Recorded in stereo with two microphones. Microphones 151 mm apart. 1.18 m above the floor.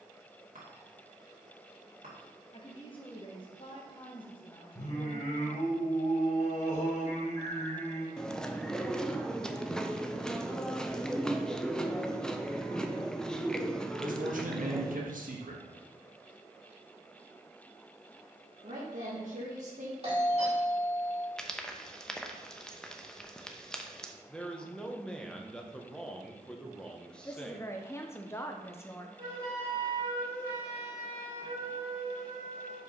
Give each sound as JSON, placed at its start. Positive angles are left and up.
{"t": 0.6, "sound": "a chime", "side_deg": -60, "distance_m": 2.5}
{"t": 2.5, "sound": "a woman speaking", "side_deg": 35, "distance_m": 1.0}
{"t": 4.8, "sound": "singing", "side_deg": 50, "distance_m": 3.0}
{"t": 8.2, "sound": "chewing", "side_deg": 5, "distance_m": 0.5}
{"t": 14.0, "sound": "a man speaking", "side_deg": -60, "distance_m": 1.2}
{"t": 18.6, "sound": "a woman speaking", "side_deg": -50, "distance_m": 1.5}
{"t": 20.0, "sound": "a doorbell", "side_deg": -40, "distance_m": 2.5}
{"t": 21.4, "sound": "frying", "side_deg": 5, "distance_m": 0.6}
{"t": 24.3, "sound": "a man speaking", "side_deg": 5, "distance_m": 0.9}
{"t": 27.2, "sound": "a woman speaking", "side_deg": 15, "distance_m": 0.5}
{"t": 29.2, "sound": "a flute", "side_deg": -45, "distance_m": 3.0}